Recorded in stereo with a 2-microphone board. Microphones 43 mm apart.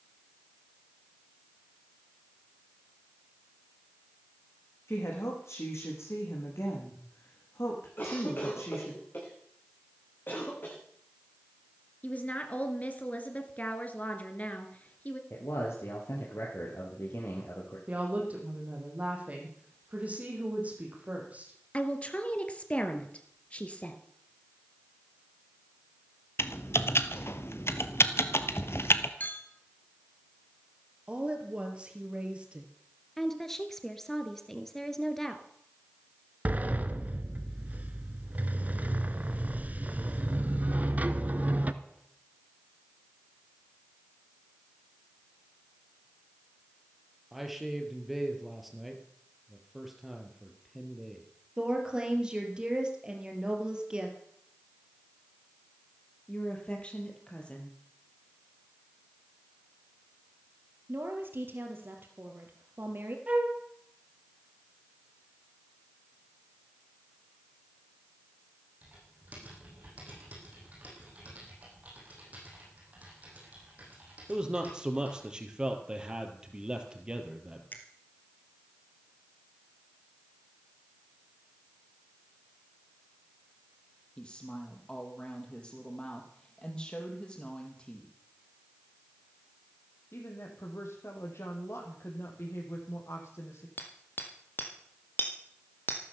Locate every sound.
4.9 s a woman speaking: 80° left, 6 m
8.0 s a cough: 40° left (ahead or behind), 9 m
12.0 s a woman speaking: 30° left (ahead or behind), 2 m
15.3 s a man speaking: 65° left (ahead or behind), 3 m
17.9 s a woman speaking: 30° right (ahead or behind), 4.5 m
21.7 s a woman speaking: 25° left (ahead or behind), 2.0 m
26.4 s typing on a keyboard: 60° left (ahead or behind), 1.0 m
29.2 s a clink: 40° left (ahead or behind), 1.5 m
31.1 s a woman speaking: 25° right (ahead or behind), 2.5 m
33.2 s a woman speaking: 5° left (ahead or behind), 1.7 m
36.5 s a sliding door: 35° right (ahead or behind), 0.8 m
47.3 s a man speaking: 5° right (ahead or behind), 3 m
51.6 s a woman speaking: 20° right (ahead or behind), 3 m
56.3 s a woman speaking: 20° left (ahead or behind), 3.5 m
60.9 s a woman speaking: 50° right (ahead or behind), 3 m
63.3 s a flute: 35° right (ahead or behind), 1.8 m
68.8 s typing on a keyboard: 35° right (ahead or behind), 6.5 m
74.3 s a man speaking: 20° right (ahead or behind), 2.5 m
77.7 s a finger snap: 40° left (ahead or behind), 2 m
84.2 s a woman speaking: 20° left (ahead or behind), 3.5 m
90.1 s a woman speaking: 70° left (ahead or behind), 4.5 m
93.8 s hammering: 45° left (ahead or behind), 2 m